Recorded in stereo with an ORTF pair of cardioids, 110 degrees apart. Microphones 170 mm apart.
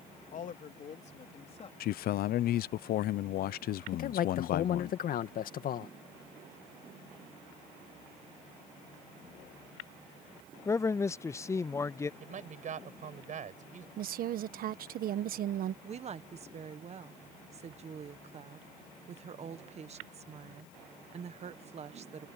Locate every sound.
0.3 s a woman speaking: 50° left; by 1.7 s 35° left
1.8 s a man speaking: 60° left
3.9 s a man speaking: 55° left
10.7 s a man speaking: 15° left
12.2 s a man speaking: 50° right
14.0 s a woman speaking: 60° right
15.8 s a woman speaking: 40° right